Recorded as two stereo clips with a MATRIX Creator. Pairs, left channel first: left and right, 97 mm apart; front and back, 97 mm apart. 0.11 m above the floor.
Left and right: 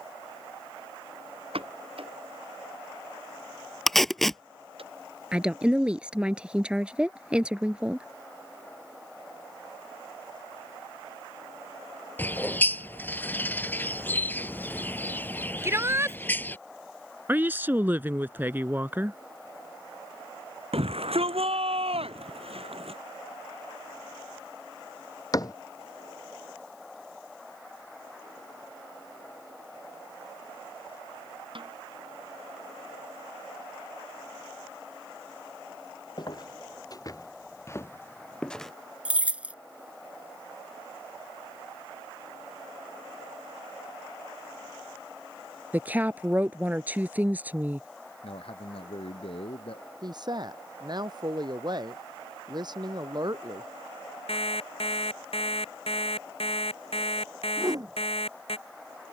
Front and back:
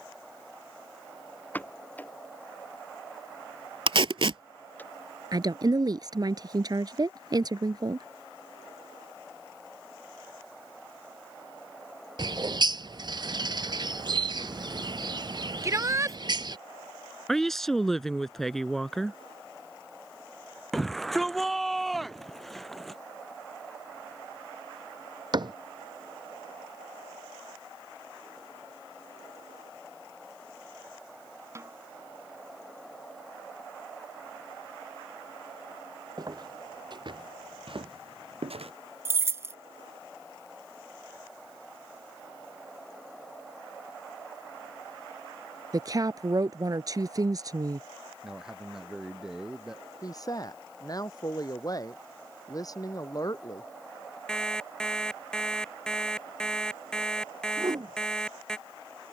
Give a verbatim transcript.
I don't in the least mind taking charge of it, answered Wingfold. Get off! Are you still living with Peggy Walker? Come on! The Cap wrote one or two things to me. Now, having that very day, that he sat, now fully awake, listening alertly.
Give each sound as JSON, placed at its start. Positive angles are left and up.
{"t": 1.5, "sound": "a pop", "azimuth_deg": -70}
{"t": 3.9, "sound": "tape being pulled", "azimuth_deg": 180}
{"t": 5.3, "sound": "a woman speaking", "azimuth_deg": -165}
{"t": 12.2, "sound": "a bird", "azimuth_deg": 155}
{"t": 15.6, "sound": "a shout", "azimuth_deg": -135}
{"t": 17.3, "sound": "a woman speaking", "azimuth_deg": -80}
{"t": 20.7, "sound": "a shout", "azimuth_deg": -90}
{"t": 25.3, "sound": "a cupboard door", "azimuth_deg": 140}
{"t": 31.6, "sound": "a snare drum", "azimuth_deg": -120}
{"t": 36.2, "sound": "footsteps", "azimuth_deg": 135}
{"t": 39.0, "sound": "keys jangling", "azimuth_deg": -150}
{"t": 45.7, "sound": "a woman speaking", "azimuth_deg": -155}
{"t": 48.2, "sound": "a man speaking", "azimuth_deg": 95}
{"t": 50.0, "sound": "a woman speaking", "azimuth_deg": -50}
{"t": 54.3, "sound": "an alarm clock", "azimuth_deg": 80}
{"t": 57.6, "sound": "a whoosh", "azimuth_deg": -135}